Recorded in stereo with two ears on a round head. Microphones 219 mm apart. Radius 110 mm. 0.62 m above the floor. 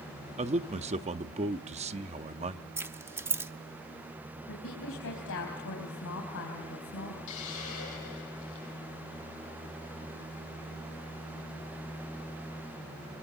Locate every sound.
0.4 s a man speaking: 25° right (ahead or behind), 0.7 m
2.8 s keys jangling: 10° right (ahead or behind), 0.5 m
4.5 s a woman speaking: 65° left (ahead or behind), 3.5 m
7.3 s a hiss: 60° left (ahead or behind), 8 m